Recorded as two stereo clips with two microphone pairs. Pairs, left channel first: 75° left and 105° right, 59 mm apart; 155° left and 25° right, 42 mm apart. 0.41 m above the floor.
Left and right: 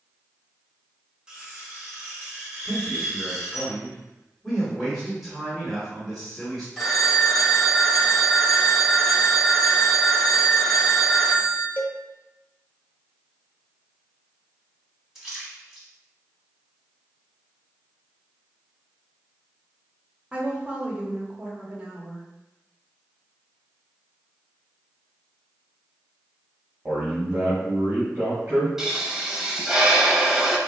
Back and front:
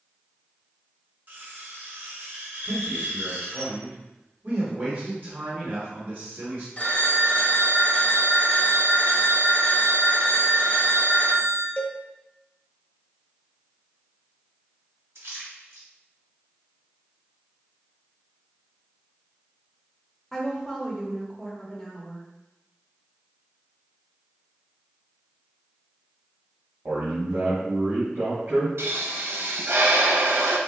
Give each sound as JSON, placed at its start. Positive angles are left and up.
{"t": 1.3, "sound": "cutlery clinking", "azimuth_deg": -30, "distance_m": 1.0}
{"t": 2.6, "sound": "a man speaking", "azimuth_deg": -15, "distance_m": 1.3}
{"t": 6.8, "sound": "a phone ringing", "azimuth_deg": 160, "distance_m": 0.8}
{"t": 11.8, "sound": "a cowbell", "azimuth_deg": 120, "distance_m": 0.7}
{"t": 15.2, "sound": "a splash", "azimuth_deg": -25, "distance_m": 1.4}
{"t": 20.3, "sound": "a woman speaking", "azimuth_deg": -145, "distance_m": 1.0}
{"t": 26.9, "sound": "a man speaking", "azimuth_deg": -45, "distance_m": 1.9}
{"t": 28.8, "sound": "a pop", "azimuth_deg": -20, "distance_m": 0.7}